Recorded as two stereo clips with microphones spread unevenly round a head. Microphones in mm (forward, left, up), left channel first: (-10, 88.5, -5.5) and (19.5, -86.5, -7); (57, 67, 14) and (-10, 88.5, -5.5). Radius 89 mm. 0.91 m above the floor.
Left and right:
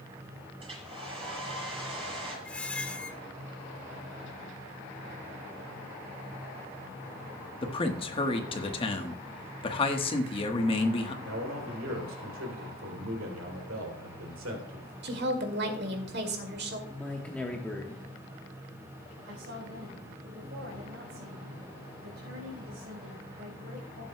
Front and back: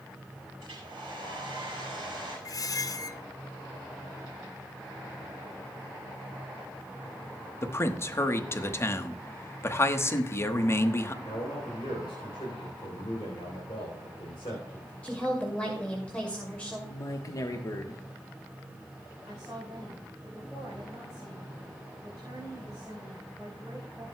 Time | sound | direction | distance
0.6 | a hair dryer | 145° right | 5 m
2.5 | a squeak | 15° left | 0.6 m
7.6 | a man speaking | 40° left | 1.2 m
11.2 | a man speaking | 70° right | 3 m
15.0 | a woman speaking | 105° right | 1.9 m
16.9 | a man speaking | 15° left | 1.0 m
19.2 | a woman speaking | 115° right | 3.5 m